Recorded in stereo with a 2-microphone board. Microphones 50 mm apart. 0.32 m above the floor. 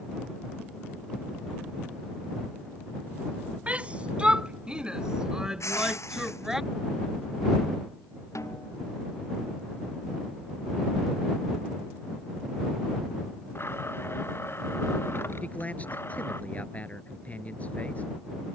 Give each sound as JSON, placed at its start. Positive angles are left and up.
{"t": 3.7, "sound": "a shout", "side_deg": -30}
{"t": 5.6, "sound": "crushing", "side_deg": 70}
{"t": 8.3, "sound": "a snare drum", "side_deg": 80}
{"t": 13.6, "sound": "a blender", "side_deg": 50}
{"t": 15.4, "sound": "a man speaking", "side_deg": 30}